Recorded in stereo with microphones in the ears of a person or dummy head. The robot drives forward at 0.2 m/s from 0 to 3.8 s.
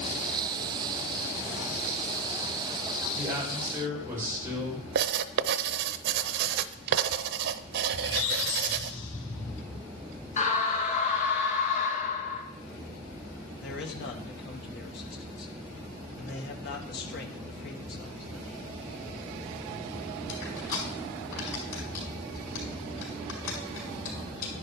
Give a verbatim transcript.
The atmosphere was still. There is none to come to their assistance, and they have not the strength to free themselves.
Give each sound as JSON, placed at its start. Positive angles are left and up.
{"t": 3.1, "sound": "a man speaking", "side_deg": -10, "distance_m": 4.5}
{"t": 5.0, "sound": "writing", "side_deg": -60, "distance_m": 0.7}
{"t": 7.9, "sound": "a squeak", "side_deg": 20, "distance_m": 1.5}
{"t": 10.4, "sound": "a scream", "side_deg": 40, "distance_m": 2.0}
{"t": 13.6, "sound": "a man speaking", "side_deg": 55, "distance_m": 1.7}
{"t": 20.3, "sound": "crushing", "side_deg": 70, "distance_m": 5.5}